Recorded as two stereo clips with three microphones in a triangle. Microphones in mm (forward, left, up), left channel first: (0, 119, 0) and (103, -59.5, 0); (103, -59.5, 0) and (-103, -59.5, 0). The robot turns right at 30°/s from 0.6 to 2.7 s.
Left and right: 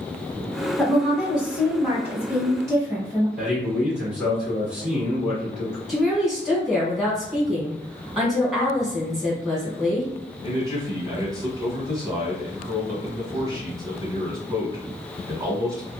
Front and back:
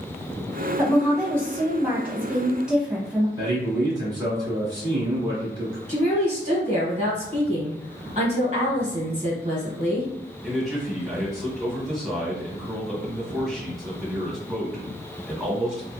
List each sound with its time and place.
0.8 s a woman speaking: 155° right, 1.1 m; by 3.3 s 100° right, 1.1 m
3.4 s a man speaking: 140° right, 1.0 m
5.9 s a woman speaking: 145° right, 1.4 m
10.4 s a man speaking: 90° right, 1.1 m